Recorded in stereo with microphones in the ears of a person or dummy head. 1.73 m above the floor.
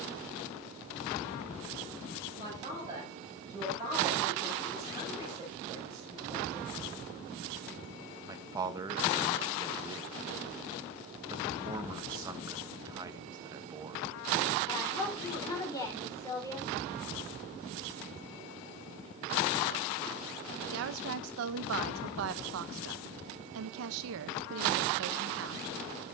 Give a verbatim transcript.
My father, your father, is hungry, said Felix. My father is but the former sunk with the tidings that I bore. I hope you come again, Sylvia. The hours dragged slowly by till five o'clock struck, and the cashier, putting on his coat and hat,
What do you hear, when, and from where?
2.4 s a man speaking: 15° right (ahead or behind), 8.5 m
8.3 s a man speaking: 25° right (ahead or behind), 1.3 m
14.7 s a woman speaking: 15° left (ahead or behind), 5 m
20.7 s a woman speaking: 75° right (ahead or behind), 1.0 m